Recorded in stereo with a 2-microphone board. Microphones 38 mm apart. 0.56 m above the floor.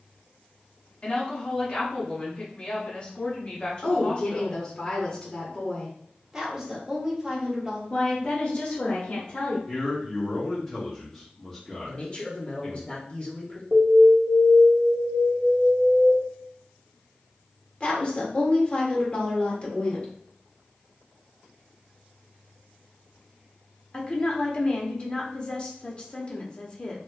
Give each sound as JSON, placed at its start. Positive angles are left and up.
{"t": 1.0, "sound": "a woman speaking", "side_deg": 30, "distance_m": 1.2}
{"t": 3.8, "sound": "a woman speaking", "side_deg": 25, "distance_m": 1.0}
{"t": 6.3, "sound": "a woman speaking", "side_deg": -20, "distance_m": 1.4}
{"t": 7.9, "sound": "a woman speaking", "side_deg": 35, "distance_m": 1.1}
{"t": 9.7, "sound": "a man speaking", "side_deg": 10, "distance_m": 1.3}
{"t": 11.9, "sound": "a man speaking", "side_deg": 35, "distance_m": 1.5}
{"t": 13.7, "sound": "an alarm", "side_deg": 10, "distance_m": 1.5}
{"t": 17.8, "sound": "a woman speaking", "side_deg": 35, "distance_m": 1.4}
{"t": 23.9, "sound": "a woman speaking", "side_deg": 30, "distance_m": 0.8}